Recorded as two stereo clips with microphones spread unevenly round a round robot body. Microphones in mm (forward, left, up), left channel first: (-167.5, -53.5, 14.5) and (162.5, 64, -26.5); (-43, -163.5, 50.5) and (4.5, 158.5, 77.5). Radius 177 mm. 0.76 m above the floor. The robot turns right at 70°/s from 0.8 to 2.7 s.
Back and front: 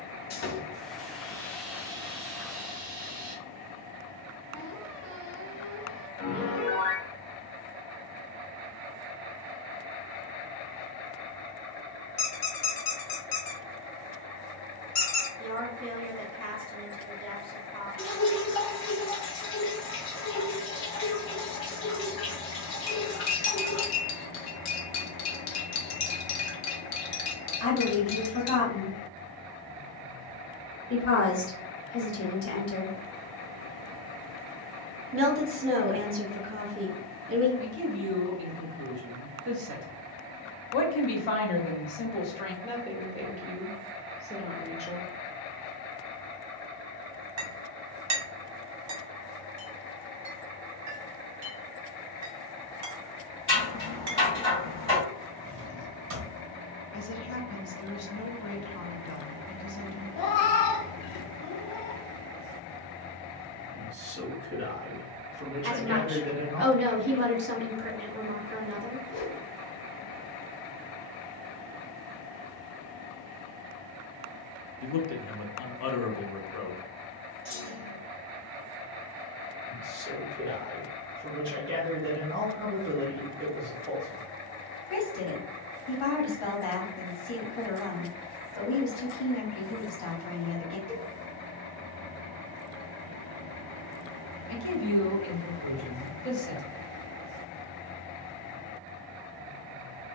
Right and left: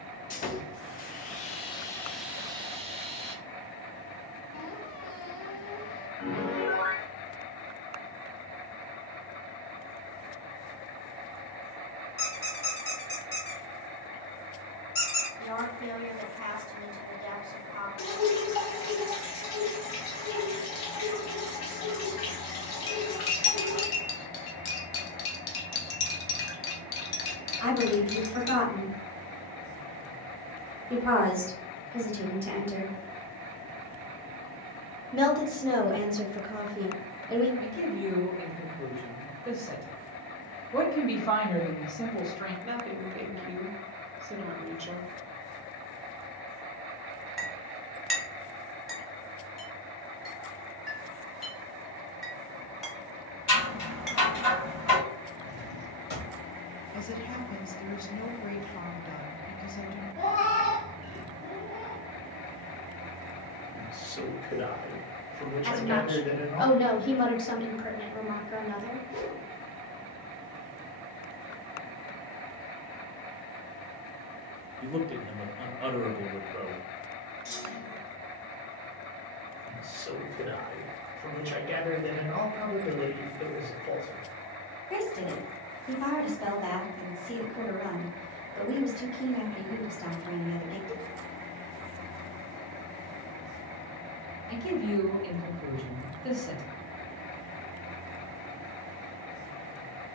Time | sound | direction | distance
0.3 | sawing | 115° right | 0.6 m
4.5 | a squeak | 105° right | 0.7 m
6.2 | a piano | 145° right | 0.7 m
12.2 | a squeak | 155° right | 0.7 m
15.4 | a woman speaking | 40° right | 1.5 m
18.0 | dripping | 100° right | 1.1 m
22.9 | cutlery clinking | 105° right | 0.8 m
27.6 | a woman speaking | 140° left | 1.0 m
30.9 | a woman speaking | 165° left | 1.0 m
35.1 | a woman speaking | 25° right | 0.8 m
37.6 | a man speaking | straight ahead | 0.6 m
40.7 | a woman speaking | 175° right | 1.0 m
42.6 | a woman speaking | 135° left | 0.7 m
47.4 | a clink | 10° right | 0.7 m
53.5 | scissors | 80° right | 1.8 m
55.4 | a drawer | 35° right | 0.6 m
56.9 | a woman speaking | 135° right | 0.5 m
60.2 | a cat meowing | 170° right | 0.6 m
63.7 | a man speaking | 30° right | 0.9 m
65.6 | a woman speaking | 30° right | 0.9 m
69.1 | a whoosh | 95° right | 1.1 m
74.8 | a man speaking | 155° left | 0.6 m
77.5 | a clunk | 105° right | 1.7 m
79.7 | a man speaking | 55° right | 1.1 m
84.9 | a woman speaking | 170° right | 1.4 m
90.9 | a cowbell | 45° right | 1.8 m
94.5 | a man speaking | 175° left | 1.4 m